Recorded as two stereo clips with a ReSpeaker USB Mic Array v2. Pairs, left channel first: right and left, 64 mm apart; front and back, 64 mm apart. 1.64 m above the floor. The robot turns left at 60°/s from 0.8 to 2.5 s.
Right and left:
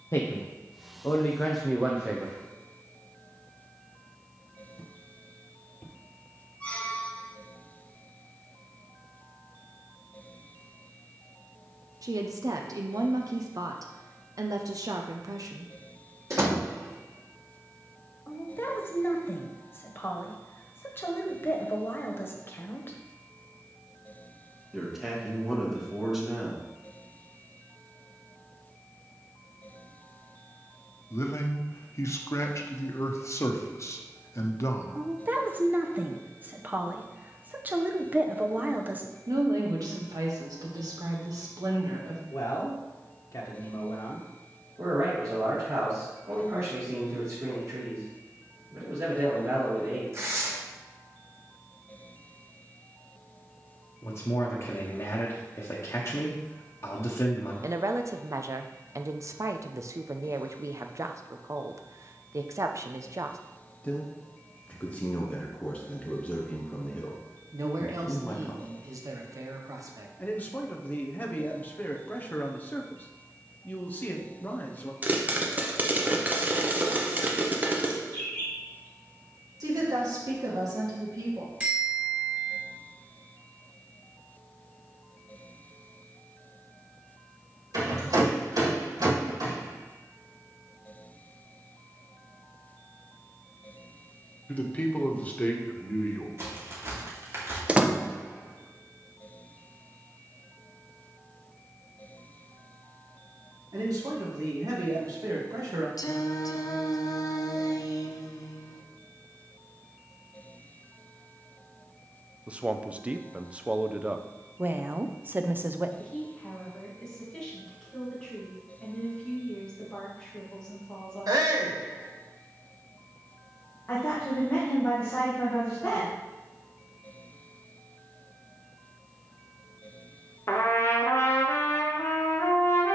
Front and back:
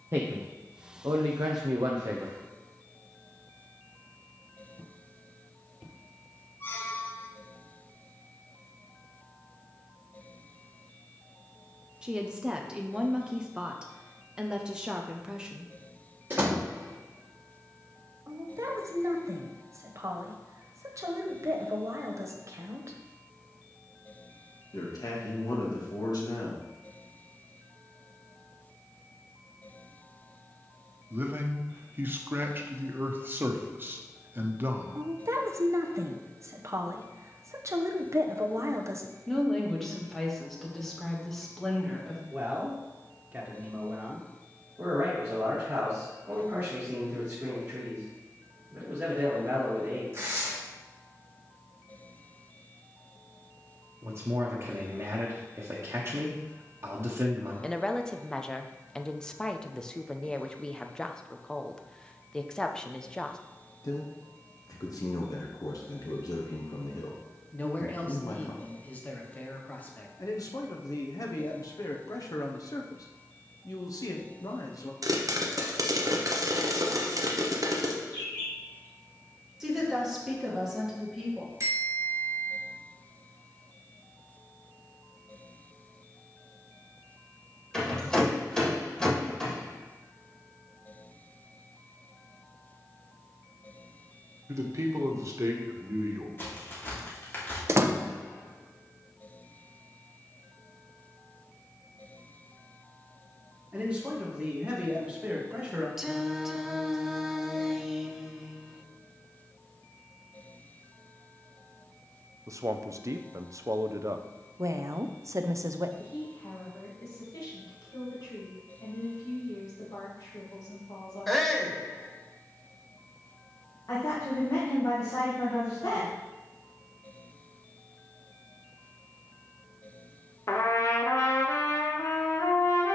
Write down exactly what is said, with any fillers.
Take me. Only grant me one favor. She had stepped in one mucky spot and left a sharp impression. Oh, that was nothing, said Polly. Such a little bit of a while doesn't count. You're attacking one of the fours now. Living, he scratched the earth's surface, and dumb. Oh, that was nothing, said Polly. Such a little bit of a while doesn't... No language suffices to describe the splendor of... Well, Captain Nemo went on, we're right into a large house, only partially seen through its screen of trees. But it was evidently mellow with age. What's more, can they man it? If they catch me, I'll defend my... In a relative measure, and in spite of the souvenir which we have just recalled, the exception is just. Still, I could see no better course than to observe him from the hill. Nowhere else in the evening is there a fairer prospect. And in spite of the heavy atmospheric pressure on the surface, you'll see it rise or... See that thou speak of us unto the people. To the people of the state of New York. And in spite of the heavy atmospheric pressure on... Time. The swamp was deep and swallowed it up. Well, said Missus Whit. The heat, however, is sufficient to kill the tree, and in a few years the bark shrivels and falls off. Hey! I thought you had met him by the side of my brother's bed.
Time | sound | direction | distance
0.1 | a man speaking | 130° right | 0.8 m
4.8 | footsteps | 5° right | 1.7 m
6.6 | a squeak | 35° right | 0.7 m
12.0 | a woman speaking | 105° left | 0.6 m
16.3 | a door slam | 120° left | 3 m
18.3 | a woman speaking | 145° right | 1.3 m
24.7 | a man speaking | 5° left | 2 m
31.1 | a man speaking | 130° right | 1.0 m
35.0 | a woman speaking | 150° left | 0.8 m
39.3 | a woman speaking | 85° left | 1.6 m
42.3 | a man speaking | 115° right | 1.2 m
44.8 | a man speaking | 115° left | 3.5 m
50.1 | tearing paper | 130° left | 2.5 m
54.0 | a man speaking | 135° right | 1.0 m
57.6 | a woman speaking | 75° left | 0.6 m
63.8 | a man speaking | 20° right | 1.0 m
67.5 | a man speaking | 65° left | 0.9 m
70.2 | a man speaking | 25° right | 1.0 m
75.0 | a pop | 155° left | 0.9 m
78.1 | a bird | 35° right | 3.5 m
79.6 | a woman speaking | 95° left | 2.5 m
81.6 | a bell | 150° left | 3 m
87.7 | a rattle | 80° left | 2.5 m
94.5 | a man speaking | 155° right | 1.2 m
96.4 | a crack | 50° left | 2 m
97.7 | a door slam | 155° left | 0.8 m
103.7 | a man speaking | 105° left | 2.0 m
106.0 | singing | 100° right | 0.6 m
112.5 | a man speaking | 160° left | 0.5 m
114.6 | a woman speaking | 145° left | 0.6 m
116.0 | a woman speaking | 15° right | 2 m
121.3 | a shout | 85° left | 1.5 m
123.9 | a woman speaking | 30° right | 1.9 m
130.5 | a trumpet | 45° right | 0.9 m